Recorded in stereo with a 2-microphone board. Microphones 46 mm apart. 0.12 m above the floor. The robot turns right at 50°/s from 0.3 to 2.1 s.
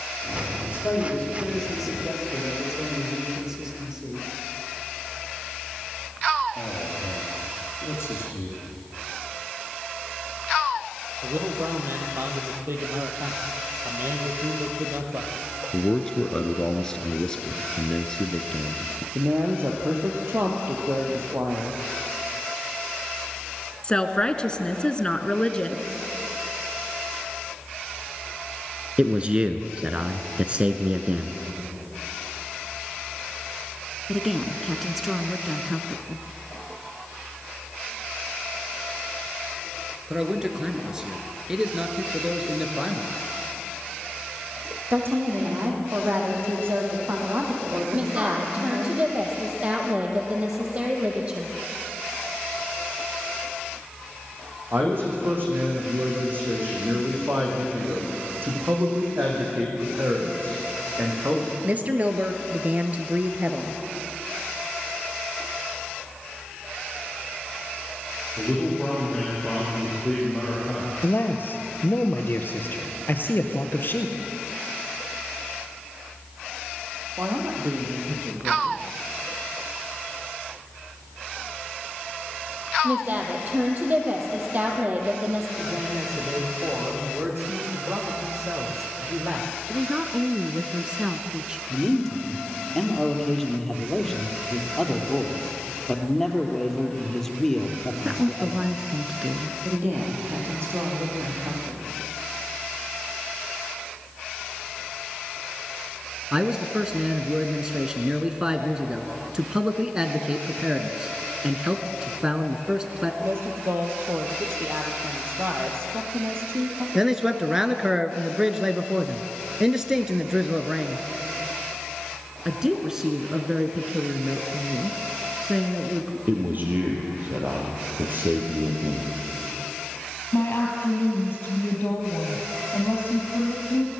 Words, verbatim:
Tá, e o que que você disse pra ela? Que já fez tão novinho que você esqueceu. Oh, what's his deal? A little brown man found in the big Americana. A man with whom they could not fight. The words were uttered almost in a whisper, and Nancy looked on. The man's a perfect trump, declared the squire. Self-righteousness is not religion. It was you, said I, that saved me again. But again, Captain Strong looked uncomfortable. But our winter climate, monsieur, it is not fit for those who live by one. D'Artagnan and I, or rather to observe the chronological order, Miss I turned to divest the stout leg of the necessary ligature. I was the first man of your administration nearly five years ago to publicly advocate preparedness and help. Mister Milburgh began to breathe heavily. The little brown man found in the big Americana. Alas, no, my dear sister. I see a flock of sheep. Why, I'm not doing this. Miss Abbott turned to divest the stout leg of the necessary. Then, as the day before, the words seemed to drop of themselves. She laughed. It is not only with herself which... Meantime, Emma occasionally had relations with other boys, but never wavered in his real preference. That was the wise thing to do. But again, Captain Strong looked uncomfortable. I was the first man of your administration nearly five years ago to publicly advocate preparedness and helped to found the first plat... Most of the goals towards which the average man strives struck him as too... Then they swept around the curve and the bridge lay before them, indistinct in the drizzle of rain. I did receive a very peculiar note from you, saying that you... It was you, said I, that saved me again. My afternoons can be a dull one, unless you perfectly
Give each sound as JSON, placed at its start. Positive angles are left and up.
{"t": 0.7, "sound": "a man speaking", "azimuth_deg": 120, "distance_m": 6.5}
{"t": 6.5, "sound": "a man speaking", "side_deg": 75, "distance_m": 5.5}
{"t": 11.2, "sound": "a man speaking", "side_deg": -65, "distance_m": 3.5}
{"t": 15.7, "sound": "a man speaking", "side_deg": 20, "distance_m": 1.5}
{"t": 19.1, "sound": "a man speaking", "side_deg": -55, "distance_m": 3.0}
{"t": 23.8, "sound": "a woman speaking", "side_deg": 20, "distance_m": 1.4}
{"t": 29.0, "sound": "a man speaking", "side_deg": -30, "distance_m": 1.2}
{"t": 34.1, "sound": "a woman speaking", "side_deg": 0, "distance_m": 1.4}
{"t": 40.1, "sound": "a man speaking", "side_deg": -15, "distance_m": 2.0}
{"t": 44.9, "sound": "a woman speaking", "side_deg": -55, "distance_m": 5.0}
{"t": 47.9, "sound": "a woman speaking", "side_deg": -35, "distance_m": 4.5}
{"t": 54.7, "sound": "a man speaking", "side_deg": -50, "distance_m": 6.0}
{"t": 61.6, "sound": "a woman speaking", "side_deg": -40, "distance_m": 2.0}
{"t": 68.4, "sound": "a man speaking", "side_deg": 5, "distance_m": 6.0}
{"t": 71.0, "sound": "a man speaking", "side_deg": 50, "distance_m": 2.5}
{"t": 77.2, "sound": "a woman speaking", "side_deg": -75, "distance_m": 4.5}
{"t": 82.8, "sound": "a woman speaking", "side_deg": -45, "distance_m": 3.5}
{"t": 85.6, "sound": "a man speaking", "side_deg": -55, "distance_m": 4.5}
{"t": 89.7, "sound": "a woman speaking", "side_deg": -20, "distance_m": 1.1}
{"t": 91.7, "sound": "a man speaking", "side_deg": 5, "distance_m": 3.0}
{"t": 98.0, "sound": "a woman speaking", "side_deg": -15, "distance_m": 1.4}
{"t": 99.7, "sound": "a woman speaking", "side_deg": -60, "distance_m": 6.0}
{"t": 106.3, "sound": "a man speaking", "side_deg": -20, "distance_m": 1.3}
{"t": 113.2, "sound": "a woman speaking", "side_deg": -60, "distance_m": 3.5}
{"t": 117.0, "sound": "a man speaking", "side_deg": -10, "distance_m": 1.4}
{"t": 122.5, "sound": "a woman speaking", "side_deg": -10, "distance_m": 1.6}
{"t": 126.3, "sound": "a man speaking", "side_deg": -50, "distance_m": 3.5}
{"t": 130.3, "sound": "a woman speaking", "side_deg": 50, "distance_m": 3.5}